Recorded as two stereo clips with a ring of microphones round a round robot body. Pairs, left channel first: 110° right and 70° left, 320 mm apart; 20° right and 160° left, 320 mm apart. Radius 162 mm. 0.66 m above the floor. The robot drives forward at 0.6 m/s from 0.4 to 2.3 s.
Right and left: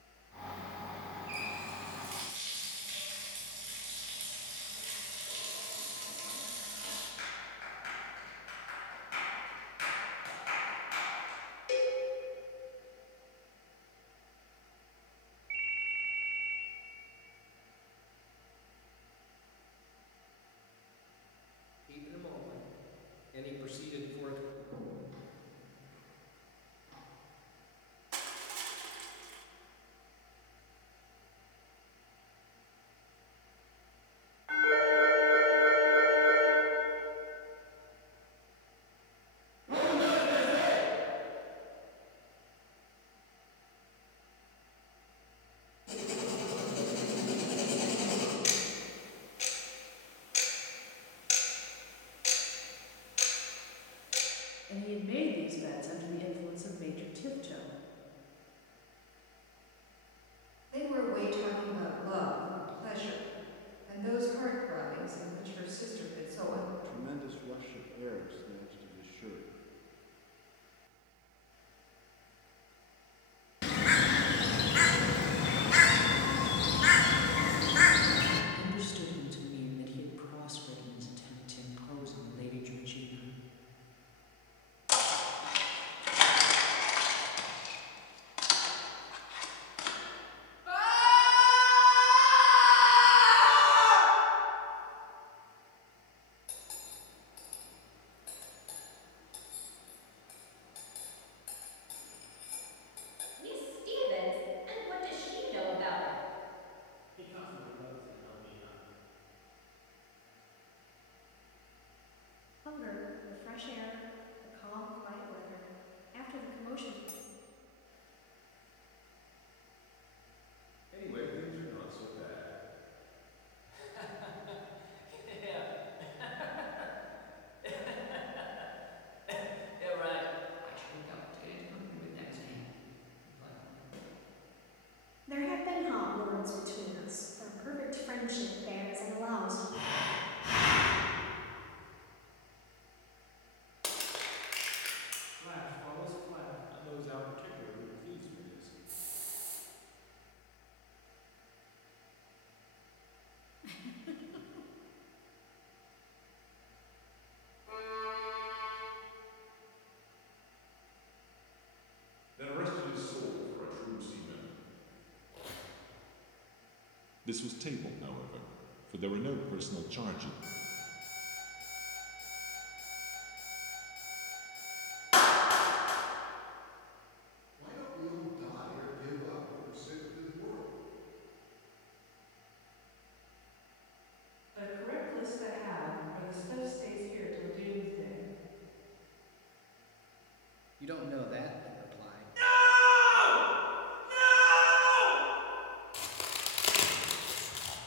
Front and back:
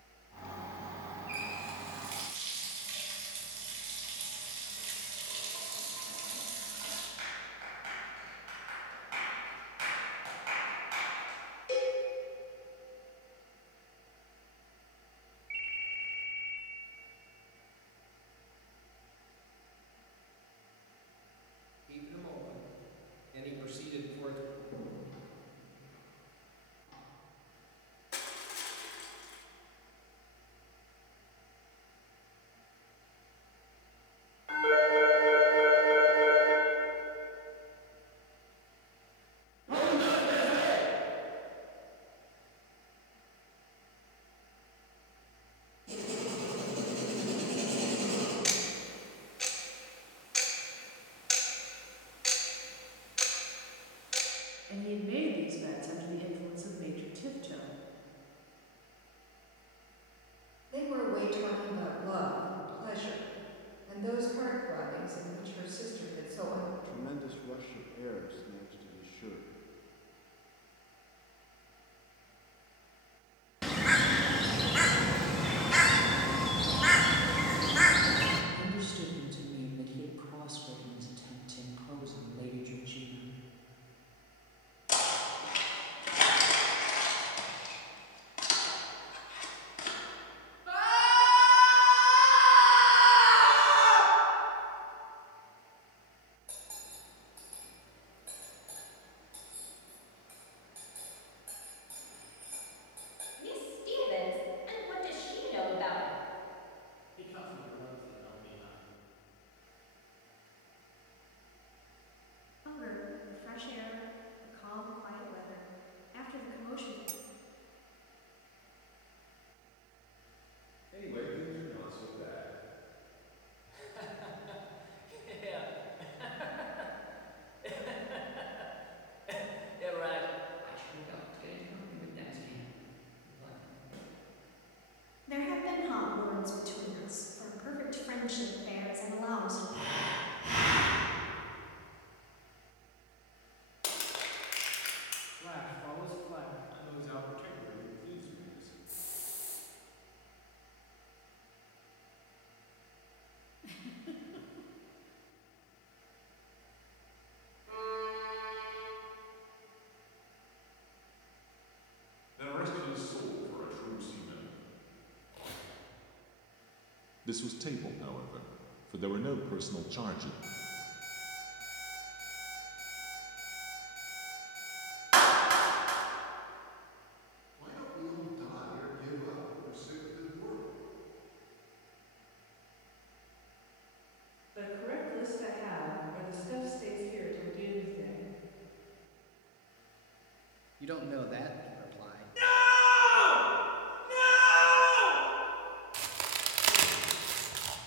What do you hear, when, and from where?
1.3 s a running tap: 100° left, 1.2 m; by 7.1 s 125° left, 1.5 m
7.2 s a clap: 170° right, 3.5 m
11.7 s a cowbell: 95° right, 3 m
15.5 s a ringtone: 90° left, 0.9 m
21.9 s a man speaking: 165° right, 1.6 m
24.6 s a crack: 20° left, 1.9 m
28.1 s crushing: 40° left, 0.6 m
34.5 s a phone ringing: 85° left, 2.5 m
39.7 s a shout: 115° left, 0.8 m
45.9 s writing: 130° right, 1.6 m
48.4 s ticking: 110° right, 1.0 m
54.7 s a woman speaking: 160° right, 1.2 m
60.7 s a woman speaking: 80° left, 2.5 m
66.8 s a man speaking: 25° left, 0.8 m
73.6 s a bird: 110° right, 0.7 m
78.5 s a woman speaking: 130° right, 1.2 m
84.9 s knocking: 85° right, 1.0 m
90.7 s a shout: 155° right, 2.5 m
96.5 s cutlery clinking: 120° right, 2 m
103.4 s a woman speaking: 20° left, 2 m
107.2 s a man speaking: 15° left, 1.9 m
112.7 s a woman speaking: 55° right, 1.4 m
117.1 s cutlery clinking: 155° left, 0.6 m
120.9 s a man speaking: 80° right, 1.3 m
123.7 s laughter: 115° right, 2 m
130.6 s a man speaking: 140° right, 3 m
133.9 s a snare drum: 150° right, 2 m
135.3 s a woman speaking: 15° right, 1.9 m
139.7 s breathing: 135° right, 3 m
143.8 s crushing: 25° right, 1.4 m
145.4 s a man speaking: 60° left, 1.9 m
146.7 s a man speaking: 40° right, 1.8 m
148.9 s a hiss: 60° left, 1.7 m
153.6 s a giggle: 90° right, 1.1 m
157.7 s a violin: 150° right, 1.5 m
162.4 s a man speaking: 10° left, 2 m
165.3 s a squeak: 40° right, 2.5 m
167.2 s a man speaking: 100° left, 0.5 m
170.4 s an alarm clock: 110° right, 2.5 m
175.1 s a clap: 175° left, 1.1 m
177.6 s a man speaking: 125° left, 3 m
184.6 s a woman speaking: 95° left, 2.5 m
190.8 s a man speaking: 115° left, 0.7 m
192.4 s a scream: 45° left, 1.6 m
195.9 s a crack: 175° left, 0.7 m